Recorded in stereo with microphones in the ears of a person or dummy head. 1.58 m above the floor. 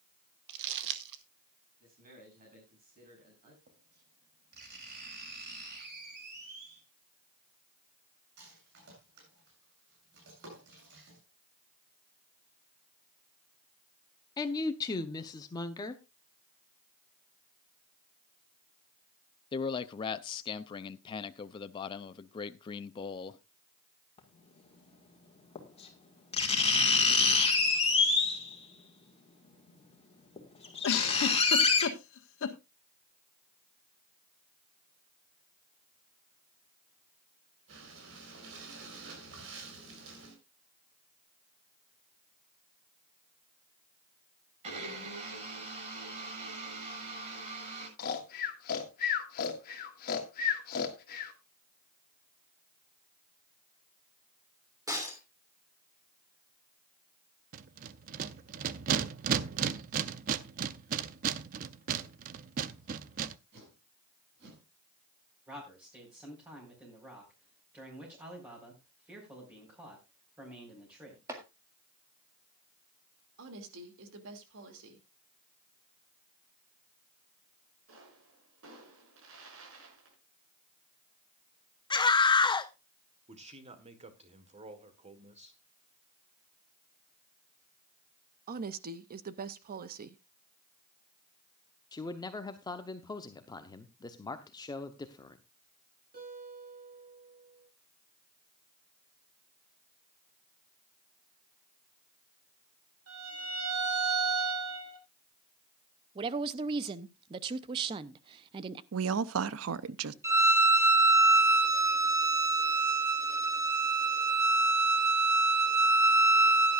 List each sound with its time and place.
0.5 s crumpling: 60° right (ahead or behind), 1.0 m
1.8 s a man speaking: 50° right (ahead or behind), 9 m
3.7 s writing: 60° right (ahead or behind), 3.5 m
8.4 s a rattle: 65° right (ahead or behind), 7.5 m
14.4 s a woman speaking: 25° left (ahead or behind), 0.9 m
19.5 s a man speaking: 30° left (ahead or behind), 0.6 m
24.2 s writing: 25° left (ahead or behind), 2 m
30.8 s a giggle: 65° left (ahead or behind), 1.6 m
37.7 s breathing: 60° right (ahead or behind), 4 m
44.6 s a blender: 35° right (ahead or behind), 7.5 m
48.0 s snoring: 50° left (ahead or behind), 1.9 m
54.9 s breaking glass: 25° right (ahead or behind), 3 m
57.5 s a rattle: 40° right (ahead or behind), 0.7 m
63.5 s a whoosh: 50° right (ahead or behind), 7 m
65.5 s a man speaking: 5° right (ahead or behind), 4.5 m
71.3 s chopping: 15° right (ahead or behind), 2 m
73.4 s a woman speaking: 65° right (ahead or behind), 2.5 m
77.9 s a pop: 70° right (ahead or behind), 6.5 m
81.9 s a scream: 15° left (ahead or behind), 1.0 m
83.3 s a man speaking: 40° right (ahead or behind), 1.5 m
88.5 s a woman speaking: 55° right (ahead or behind), 0.6 m
91.9 s a man speaking: 15° left (ahead or behind), 0.9 m
96.1 s a guitar: 50° right (ahead or behind), 8.5 m
103.1 s a violin: 80° right, 7.5 m
106.2 s a woman speaking: 25° right (ahead or behind), 0.7 m
108.9 s a woman speaking: 70° right (ahead or behind), 0.8 m
110.2 s a violin: 20° right (ahead or behind), 1.0 m